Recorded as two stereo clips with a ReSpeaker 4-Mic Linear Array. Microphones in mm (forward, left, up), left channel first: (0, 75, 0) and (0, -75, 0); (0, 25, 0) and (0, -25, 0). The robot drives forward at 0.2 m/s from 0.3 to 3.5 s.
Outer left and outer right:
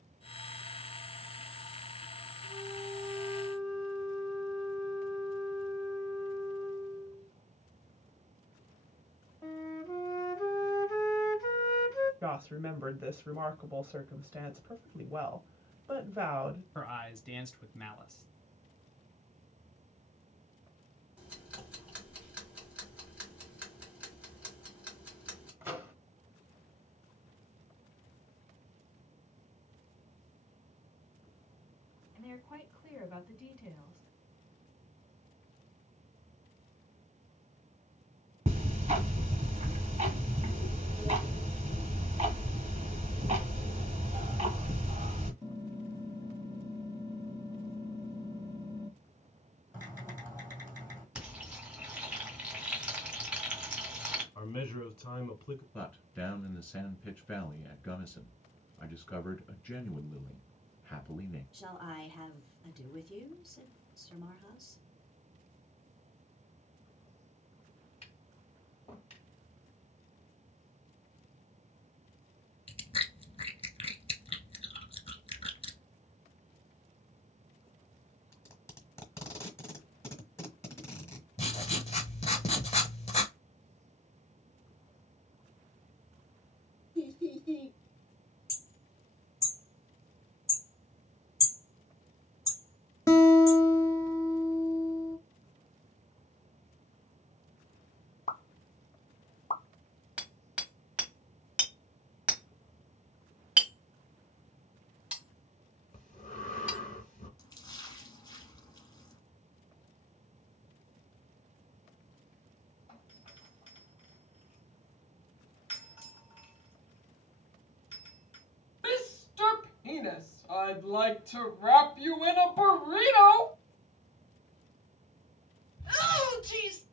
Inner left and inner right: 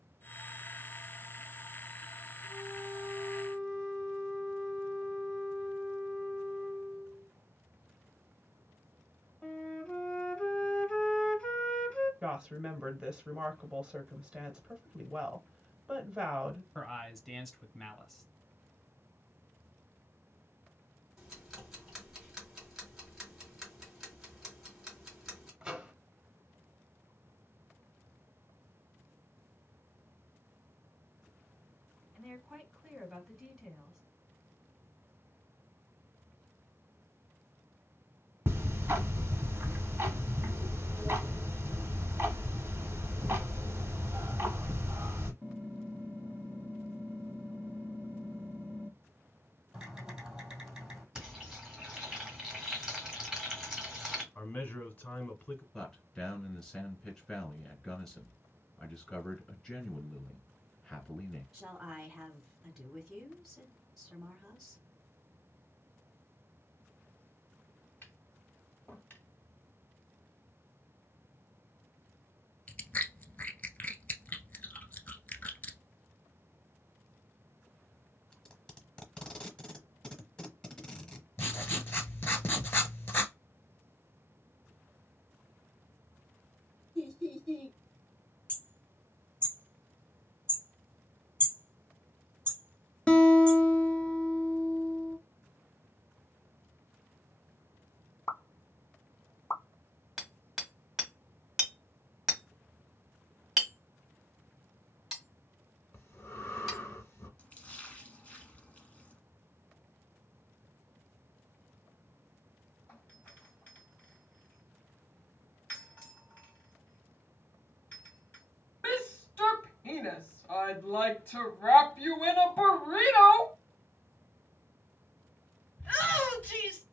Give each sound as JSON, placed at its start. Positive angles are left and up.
{"t": 2.4, "sound": "a flute", "side_deg": -5, "distance_m": 1.6}
{"t": 9.4, "sound": "a flute", "side_deg": 25, "distance_m": 0.6}
{"t": 12.2, "sound": "a woman speaking", "side_deg": -15, "distance_m": 1.1}
{"t": 16.8, "sound": "a man speaking", "side_deg": 5, "distance_m": 1.0}
{"t": 21.2, "sound": "ticking", "side_deg": -10, "distance_m": 1.6}
{"t": 25.6, "sound": "a microwave", "side_deg": -15, "distance_m": 0.7}
{"t": 32.1, "sound": "a woman speaking", "side_deg": -10, "distance_m": 2.5}
{"t": 38.5, "sound": "ticking", "side_deg": -45, "distance_m": 1.3}
{"t": 45.4, "sound": "typing on a keyboard", "side_deg": 25, "distance_m": 1.2}
{"t": 49.7, "sound": "typing on a keyboard", "side_deg": -15, "distance_m": 1.9}
{"t": 51.1, "sound": "frying", "side_deg": -5, "distance_m": 2.5}
{"t": 54.4, "sound": "a man speaking", "side_deg": 40, "distance_m": 1.6}
{"t": 55.7, "sound": "a man speaking", "side_deg": 10, "distance_m": 1.4}
{"t": 61.5, "sound": "a woman speaking", "side_deg": 0, "distance_m": 1.4}
{"t": 68.0, "sound": "tapping", "side_deg": 40, "distance_m": 2.0}
{"t": 72.7, "sound": "chewing", "side_deg": 40, "distance_m": 0.9}
{"t": 78.3, "sound": "tape being pulled", "side_deg": 20, "distance_m": 1.0}
{"t": 81.4, "sound": "writing", "side_deg": 45, "distance_m": 0.7}
{"t": 87.0, "sound": "laughter", "side_deg": 5, "distance_m": 1.1}
{"t": 88.5, "sound": "hammering", "side_deg": 20, "distance_m": 1.6}
{"t": 93.1, "sound": "a guitar", "side_deg": 20, "distance_m": 0.6}
{"t": 98.3, "sound": "a pop", "side_deg": 55, "distance_m": 0.5}
{"t": 100.2, "sound": "hammering", "side_deg": -10, "distance_m": 1.5}
{"t": 105.9, "sound": "breathing", "side_deg": 60, "distance_m": 1.0}
{"t": 107.4, "sound": "a splash", "side_deg": 25, "distance_m": 0.9}
{"t": 112.9, "sound": "a doorbell", "side_deg": 35, "distance_m": 2.5}
{"t": 118.8, "sound": "a shout", "side_deg": 40, "distance_m": 1.3}
{"t": 125.8, "sound": "a shout", "side_deg": 30, "distance_m": 2.0}